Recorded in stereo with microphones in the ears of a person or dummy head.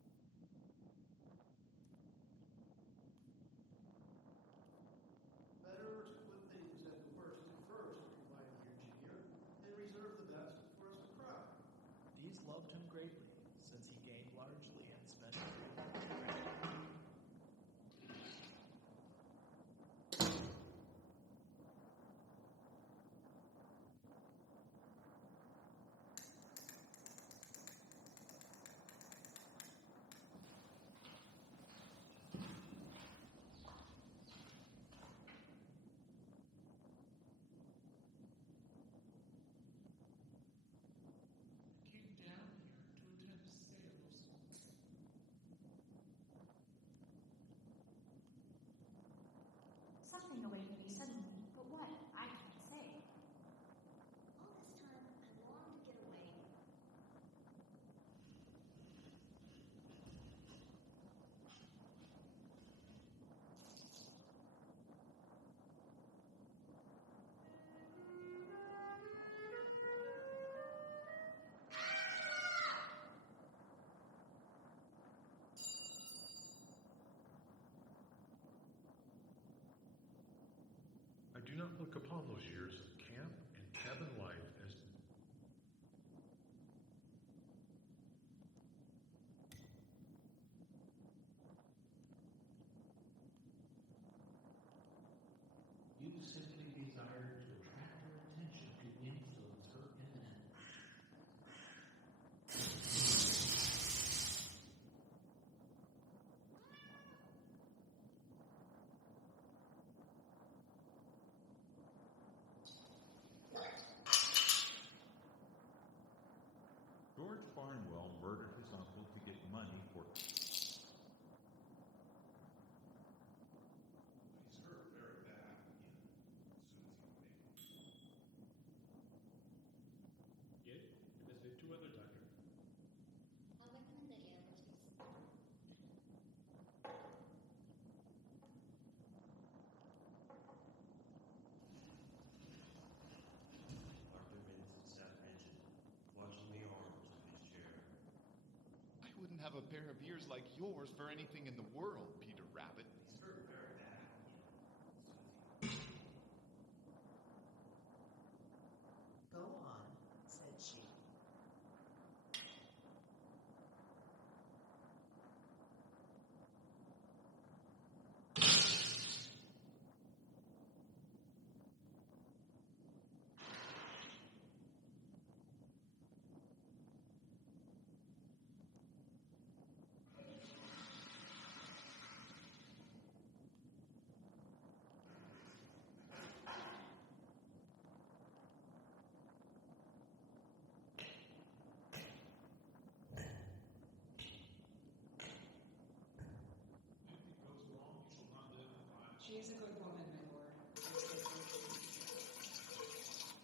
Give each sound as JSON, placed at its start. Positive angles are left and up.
{"t": 5.6, "sound": "a man speaking", "side_deg": -80, "distance_m": 2.5}
{"t": 12.2, "sound": "a man speaking", "side_deg": -15, "distance_m": 1.1}
{"t": 15.3, "sound": "knocking", "side_deg": -20, "distance_m": 0.9}
{"t": 17.9, "sound": "a drawer", "side_deg": 20, "distance_m": 0.9}
{"t": 20.1, "sound": "a door slam", "side_deg": -20, "distance_m": 1.0}
{"t": 26.2, "sound": "cutlery clinking", "side_deg": 25, "distance_m": 0.8}
{"t": 30.3, "sound": "footsteps", "side_deg": -55, "distance_m": 2.5}
{"t": 35.3, "sound": "a cupboard door", "side_deg": -20, "distance_m": 3.5}
{"t": 41.7, "sound": "a woman speaking", "side_deg": -40, "distance_m": 2.5}
{"t": 44.5, "sound": "a dropped coin", "side_deg": -45, "distance_m": 4.5}
{"t": 50.0, "sound": "a woman speaking", "side_deg": 15, "distance_m": 1.6}
{"t": 54.4, "sound": "a woman speaking", "side_deg": -60, "distance_m": 2.5}
{"t": 58.1, "sound": "writing", "side_deg": -35, "distance_m": 3.5}
{"t": 63.6, "sound": "crumpling", "side_deg": -85, "distance_m": 5.0}
{"t": 67.4, "sound": "a flute", "side_deg": -35, "distance_m": 1.8}
{"t": 71.7, "sound": "a scream", "side_deg": -50, "distance_m": 4.5}
{"t": 75.6, "sound": "a clink", "side_deg": -35, "distance_m": 4.0}
{"t": 81.3, "sound": "a man speaking", "side_deg": 10, "distance_m": 0.9}
{"t": 83.7, "sound": "dishes clattering", "side_deg": -30, "distance_m": 3.5}
{"t": 89.5, "sound": "a thud", "side_deg": -5, "distance_m": 1.4}
{"t": 96.0, "sound": "a man speaking", "side_deg": -40, "distance_m": 5.5}
{"t": 100.5, "sound": "a bird", "side_deg": -15, "distance_m": 2.5}
{"t": 102.5, "sound": "tearing paper", "side_deg": -40, "distance_m": 1.8}
{"t": 106.5, "sound": "a cat meowing", "side_deg": -55, "distance_m": 1.6}
{"t": 112.7, "sound": "a pop", "side_deg": -60, "distance_m": 5.0}
{"t": 114.1, "sound": "a rattle", "side_deg": 80, "distance_m": 1.0}
{"t": 117.2, "sound": "a man speaking", "side_deg": 25, "distance_m": 0.5}
{"t": 120.2, "sound": "crumpling", "side_deg": 30, "distance_m": 1.4}
{"t": 124.3, "sound": "a man speaking", "side_deg": -60, "distance_m": 5.0}
{"t": 127.6, "sound": "a microwave", "side_deg": -35, "distance_m": 1.4}
{"t": 130.6, "sound": "a man speaking", "side_deg": 45, "distance_m": 0.8}
{"t": 133.6, "sound": "a woman speaking", "side_deg": -25, "distance_m": 3.0}
{"t": 135.0, "sound": "a clink", "side_deg": -10, "distance_m": 2.0}
{"t": 141.6, "sound": "writing", "side_deg": -75, "distance_m": 5.0}
{"t": 144.1, "sound": "a man speaking", "side_deg": -50, "distance_m": 1.8}
{"t": 149.0, "sound": "a man speaking", "side_deg": -5, "distance_m": 0.6}
{"t": 152.9, "sound": "a man speaking", "side_deg": -75, "distance_m": 5.0}
{"t": 155.6, "sound": "a splash", "side_deg": 30, "distance_m": 2.0}
{"t": 159.3, "sound": "a woman speaking", "side_deg": 70, "distance_m": 1.1}
{"t": 162.3, "sound": "a snare drum", "side_deg": -60, "distance_m": 1.3}
{"t": 168.3, "sound": "breaking glass", "side_deg": -35, "distance_m": 1.3}
{"t": 173.4, "sound": "a gunshot", "side_deg": -75, "distance_m": 5.0}
{"t": 180.1, "sound": "a toilet flushing", "side_deg": 20, "distance_m": 1.6}
{"t": 185.1, "sound": "a drawer", "side_deg": -15, "distance_m": 3.0}
{"t": 191.0, "sound": "a clap", "side_deg": -20, "distance_m": 4.0}
{"t": 197.0, "sound": "a man speaking", "side_deg": -35, "distance_m": 1.9}
{"t": 199.2, "sound": "a woman speaking", "side_deg": -75, "distance_m": 2.5}
{"t": 200.8, "sound": "dripping", "side_deg": 70, "distance_m": 0.5}